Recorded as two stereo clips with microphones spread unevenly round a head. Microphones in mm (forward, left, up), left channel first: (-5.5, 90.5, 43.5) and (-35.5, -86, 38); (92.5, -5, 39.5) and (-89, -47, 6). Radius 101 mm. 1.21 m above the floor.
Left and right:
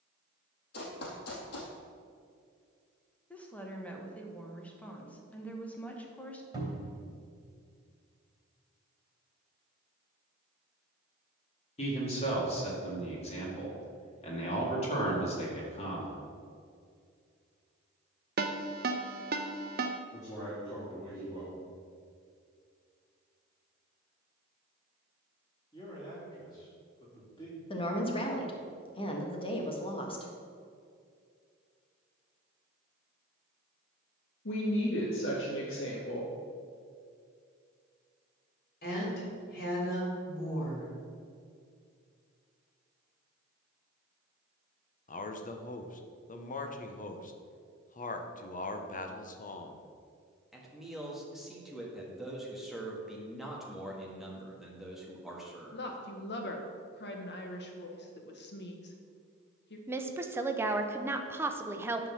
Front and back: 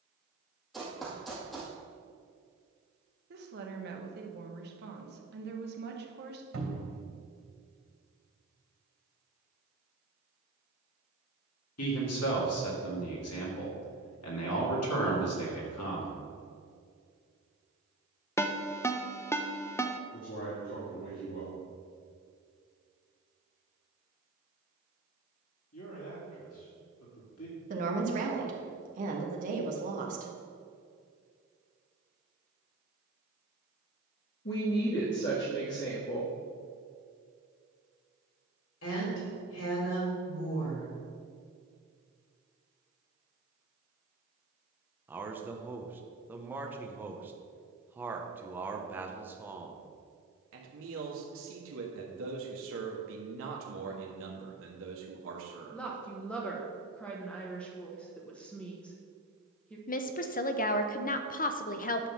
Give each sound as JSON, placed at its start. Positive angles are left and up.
{"t": 0.7, "sound": "running footsteps", "azimuth_deg": 95, "distance_m": 2.0}
{"t": 3.3, "sound": "a woman speaking", "azimuth_deg": 165, "distance_m": 1.2}
{"t": 6.5, "sound": "a cupboard door", "azimuth_deg": -170, "distance_m": 3.0}
{"t": 11.8, "sound": "a man speaking", "azimuth_deg": 20, "distance_m": 2.0}
{"t": 18.4, "sound": "a ringtone", "azimuth_deg": -60, "distance_m": 0.6}
{"t": 20.1, "sound": "a man speaking", "azimuth_deg": 10, "distance_m": 3.0}
{"t": 25.7, "sound": "a man speaking", "azimuth_deg": 10, "distance_m": 3.5}
{"t": 27.7, "sound": "a woman speaking", "azimuth_deg": 140, "distance_m": 1.6}
{"t": 34.5, "sound": "a woman speaking", "azimuth_deg": 50, "distance_m": 1.3}
{"t": 38.8, "sound": "a woman speaking", "azimuth_deg": 40, "distance_m": 3.5}
{"t": 45.1, "sound": "a man speaking", "azimuth_deg": 120, "distance_m": 0.9}
{"t": 50.5, "sound": "a man speaking", "azimuth_deg": 170, "distance_m": 1.6}
{"t": 55.7, "sound": "a woman speaking", "azimuth_deg": 100, "distance_m": 1.4}
{"t": 59.9, "sound": "a woman speaking", "azimuth_deg": -30, "distance_m": 0.7}